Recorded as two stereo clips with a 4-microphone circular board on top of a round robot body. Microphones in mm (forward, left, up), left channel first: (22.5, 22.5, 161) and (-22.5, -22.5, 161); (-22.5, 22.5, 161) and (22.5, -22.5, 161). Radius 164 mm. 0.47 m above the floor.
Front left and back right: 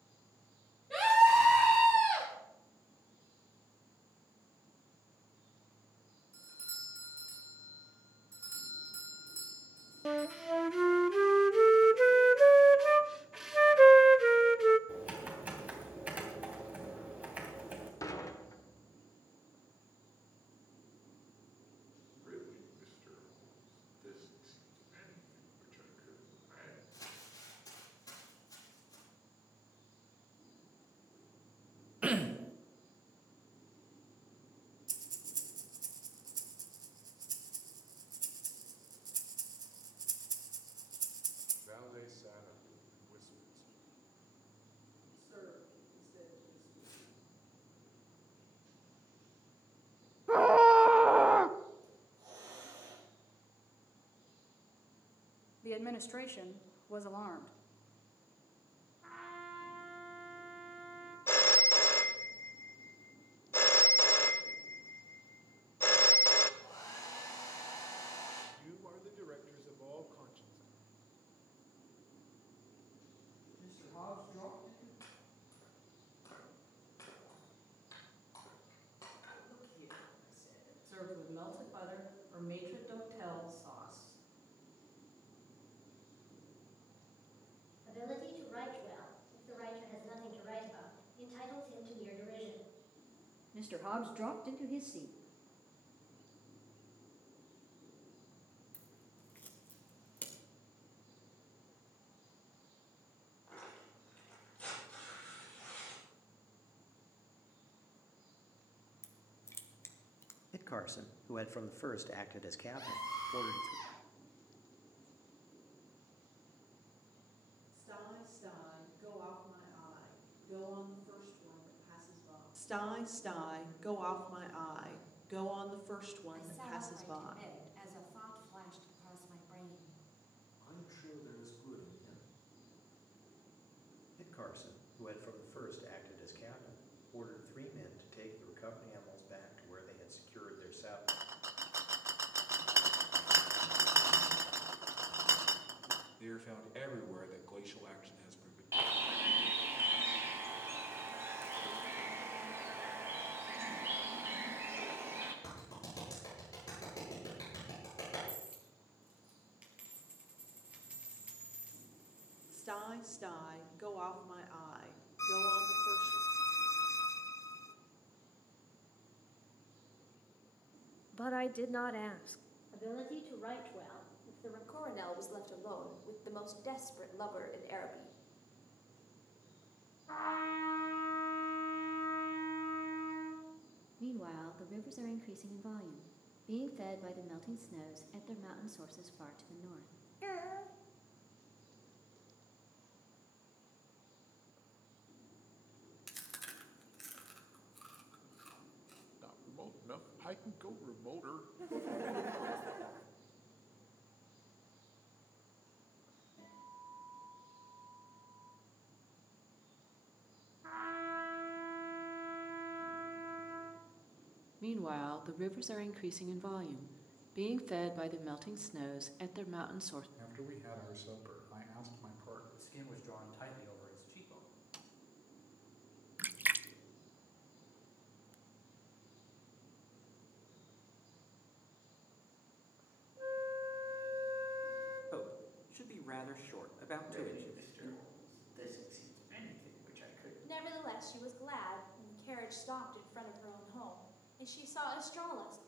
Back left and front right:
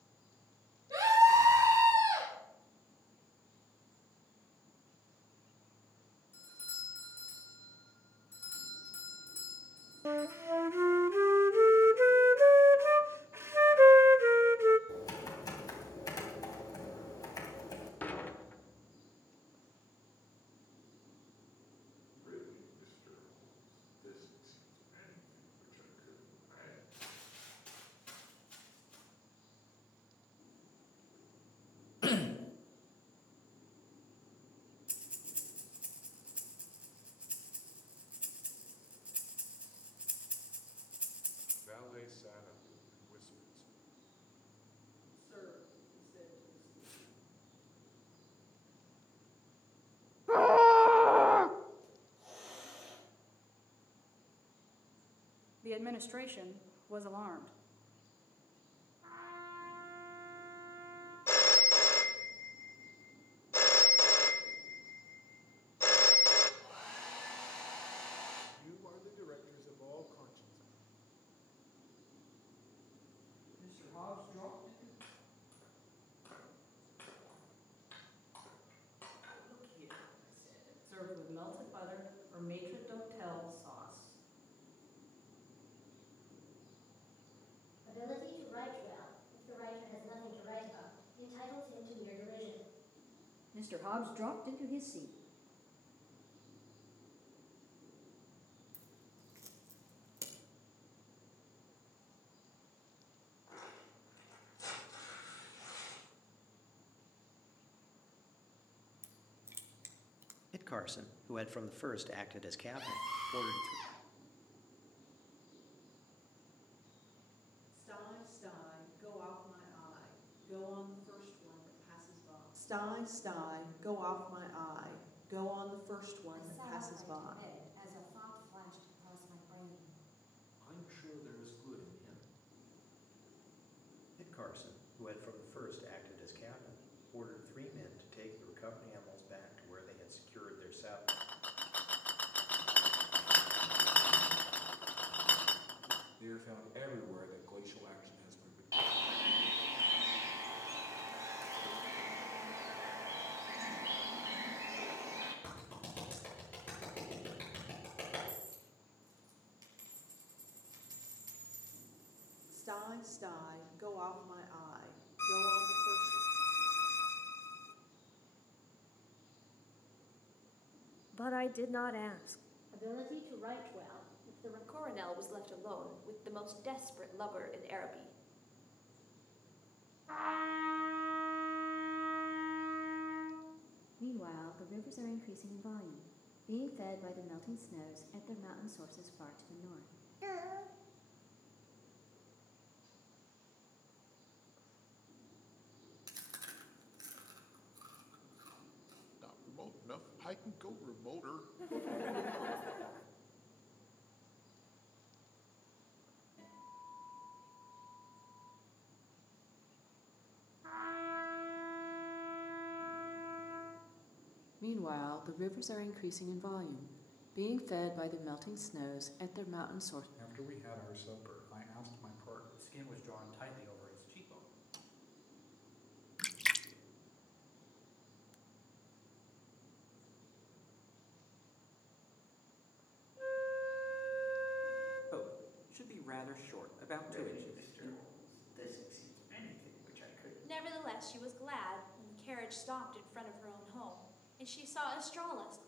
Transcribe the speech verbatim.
Valet sat up and whispered. Sir, he said The administration was alarmed. You are the directors of all consciences. Mister Hobbs dropped it. Look here, I said. Served with melted butter or maitre d'hotel sauce. Ability to write well, if the writer has nothing to write about, entitles him to mere derision. Mister Hobbs dropped into his seat. Kit Carson, who had from the first acted as captain, ordered Sty, sty, go off my eye. Go on the first one that passes by. As a thought flashed across my brain. I'm sure there is good in him. Kit Carson, who had from the first acted as captain, ordered three men to take the recovered animals back to where they had secured their saddle. They are found everywhere that glacial action has proven. Sty, sty, go off my eye. Go on the first. But I did not ask. Ability to write well. If the Coronel was left alone with the most desperate lover in Araby. Meanwhile, the rivers are increasing in volume, being fed by the melting snows at their mountain sources far to the north. Remote enough, I can go remoter. Meanwhile, the rivers are increasing in volume, being fed by the melting snows at their mountain sources. After we had our supper, I asked my partner. The skin was drawn tightly over his cheekbone. Should be rather short, about two inches. Mister This exceeds anything which I could. Nevertheless, she was glad when the carriage stopped in front of her own home, and she saw Estralas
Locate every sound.
0.9 s a scream: 50° right, 5.5 m; by 2.3 s 40° right, 4.5 m
6.3 s a doorbell: 175° right, 5 m
10.1 s a flute: 55° right, 0.8 m
14.9 s typing on a keyboard: 155° left, 3 m
18.0 s dishes clattering: 75° left, 1.6 m
22.1 s a man speaking: 145° left, 8.5 m
26.9 s crumpling: 65° left, 9.5 m
32.0 s throat clearing: 155° left, 0.7 m
34.9 s breathing: 120° right, 1.0 m
41.7 s a man speaking: 150° right, 2.5 m
45.2 s a woman speaking: 160° right, 7.5 m
46.8 s tearing paper: 50° left, 4.5 m
50.3 s a scream: 90° right, 0.9 m
51.8 s a hiss: 130° right, 4 m
55.6 s a woman speaking: 5° left, 1.4 m
59.0 s a trumpet: 50° right, 5.5 m
61.3 s a phone ringing: 90° left, 0.9 m
66.6 s a hair dryer: 60° left, 6.5 m
68.5 s a man speaking: 155° left, 2 m
73.6 s a woman speaking: 85° left, 4.5 m
75.0 s chopping: 75° left, 6.5 m
79.4 s a man speaking: 15° left, 5.5 m
80.8 s a woman speaking: 100° right, 6 m
87.8 s a woman speaking: 125° left, 8 m
93.5 s a woman speaking: 70° right, 1.7 m
98.7 s scissors: 15° right, 3 m
103.5 s tearing paper: 115° left, 9 m
109.0 s crushing: straight ahead, 1.5 m
110.5 s a man speaking: 45° left, 1.3 m
112.8 s a scream: 45° left, 9 m
117.7 s a woman speaking: 140° right, 8.5 m
122.5 s a woman speaking: 50° right, 2.5 m
126.3 s a woman speaking: 45° right, 6 m
130.6 s a man speaking: 65° left, 7 m
134.2 s a man speaking: 85° left, 3.5 m
141.1 s a rattle: 165° right, 1.1 m
146.2 s a man speaking: 50° right, 3.5 m
148.7 s a bird: 85° right, 2.5 m
155.4 s a clap: 70° left, 9.5 m
158.3 s a dropped coin: 65° right, 3 m
162.5 s a woman speaking: 55° right, 2 m
165.2 s a violin: 85° left, 0.6 m
171.1 s a woman speaking: 100° left, 0.9 m
172.7 s a woman speaking: 15° right, 2.5 m
174.7 s a woman speaking: 25° left, 2.5 m
180.1 s a trumpet: 25° left, 3 m
184.0 s a woman speaking: 150° left, 1.4 m
190.2 s a child speaking: 15° right, 1.4 m
196.1 s chewing: 45° right, 2 m
199.2 s a man speaking: 145° right, 1.4 m
201.6 s laughter: 170° right, 1.7 m
206.4 s a guitar: 75° left, 9.5 m
210.6 s a trumpet: 85° right, 1.3 m
214.6 s a woman speaking: 150° left, 1.2 m
220.2 s a man speaking: 175° right, 3 m
222.6 s a man speaking: 80° left, 3.5 m
224.7 s a snare drum: 60° right, 0.7 m
226.2 s a splash: 150° right, 0.6 m
233.2 s a flute: 130° right, 2.0 m
235.1 s a man speaking: 95° left, 2.5 m
237.0 s a man speaking: straight behind, 5.5 m
240.4 s a woman speaking: 50° left, 2.5 m